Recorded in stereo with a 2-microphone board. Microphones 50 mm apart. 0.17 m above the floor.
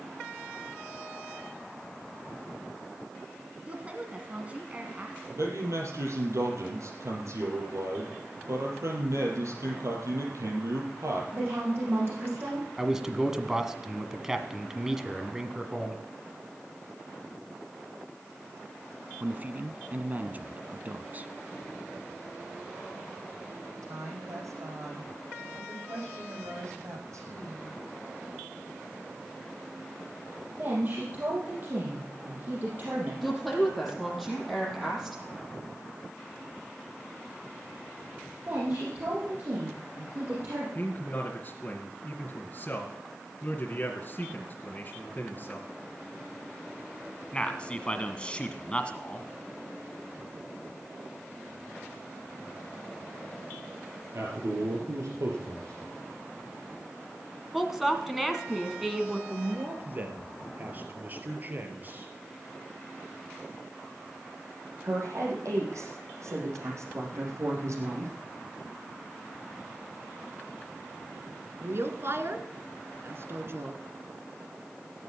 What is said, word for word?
I bet you Master's indulgence, Conseil replied, but our friend Ned is concocting a kangaroo pot. The Count de Monte Cristo? I was to go to Boston with the captain to meet her and bring her home. On the feeding and management of dogs. Time passed on. The question arose about tea. Then she told the king, and he determined. You'll play with us, won't you? Eric asked. Then she told the king, and he determined. The king could not have explained, even to himself, nor did he ever seek an explanation within himself. Now, see if I don't shoot him, that's all. After the war, who was postmaster? Folks often ask me if Abe was the war. Then, asked Mister James. Her head aches, said the tax collector for his wife. Real fire? asked Ojo.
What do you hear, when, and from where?
3.7 s a woman speaking: 25° right (ahead or behind), 1.8 m
5.3 s a man speaking: 75° right (ahead or behind), 5.5 m
11.3 s a woman speaking: 50° right (ahead or behind), 9.5 m
12.8 s a man speaking: 10° right (ahead or behind), 1.5 m
19.2 s a man speaking: 35° right (ahead or behind), 1.2 m
23.8 s a woman speaking: 80° right, 8 m
30.6 s a woman speaking: 40° right (ahead or behind), 5.5 m
33.2 s a woman speaking: centre (ahead or behind), 5.5 m
38.5 s a woman speaking: 45° right (ahead or behind), 7.5 m
40.8 s a man speaking: 30° left (ahead or behind), 2 m
47.3 s a man speaking: 20° left (ahead or behind), 1.5 m
54.1 s a man speaking: 70° right (ahead or behind), 3.5 m
57.5 s a woman speaking: 5° right (ahead or behind), 1.6 m
59.3 s a man speaking: 40° right (ahead or behind), 3.5 m
64.8 s a woman speaking: 75° right (ahead or behind), 6 m
71.6 s a woman speaking: 55° right (ahead or behind), 2 m